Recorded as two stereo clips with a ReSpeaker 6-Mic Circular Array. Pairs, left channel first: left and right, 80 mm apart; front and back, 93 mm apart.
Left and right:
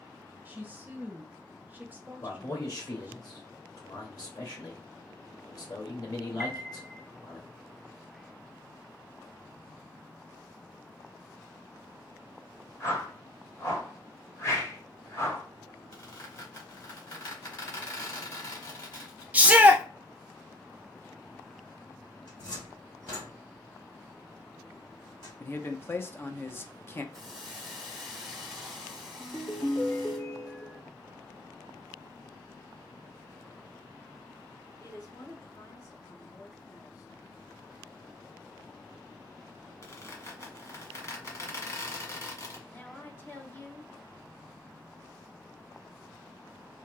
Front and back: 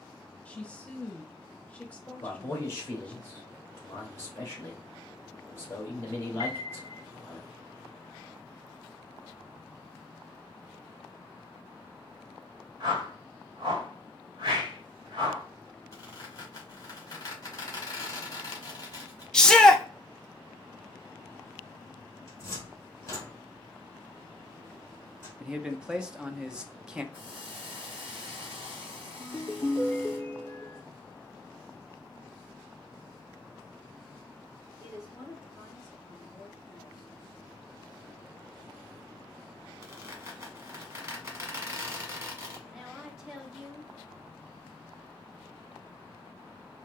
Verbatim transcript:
She sued. She expunged well, boyish feelings, mine especially, as though even the many like it. He had been placed on his camp.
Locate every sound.
0.5 s a woman speaking: 60° right, 0.8 m
2.2 s a man speaking: 60° left, 2 m
6.4 s a piano: 5° right, 0.7 m
12.8 s a whoosh: 145° left, 1.7 m
15.9 s a squeak: 50° left, 2.5 m
19.3 s a shout: 65° right, 0.6 m
22.3 s a cupboard door: 55° left, 2.5 m
25.4 s a man speaking: 110° left, 0.6 m
27.1 s a hiss: 175° right, 1.9 m
29.2 s a ringtone: 45° left, 1.9 m
34.8 s a woman speaking: 50° left, 2.5 m
39.8 s a squeak: 130° left, 1.2 m
42.7 s a woman speaking: 100° left, 0.8 m